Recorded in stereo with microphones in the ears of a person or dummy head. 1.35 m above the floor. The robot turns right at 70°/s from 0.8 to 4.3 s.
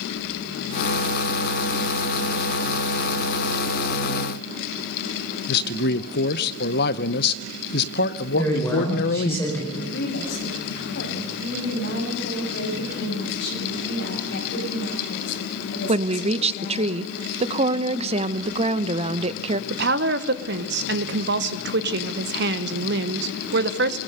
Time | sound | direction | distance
5.5 | a man speaking | 60° left (ahead or behind) | 0.7 m
8.4 | a man speaking | 10° left (ahead or behind) | 5.5 m
9.7 | a woman speaking | 65° left (ahead or behind) | 6.5 m
15.9 | a woman speaking | 35° right (ahead or behind) | 0.8 m
19.7 | a woman speaking | 60° right (ahead or behind) | 1.0 m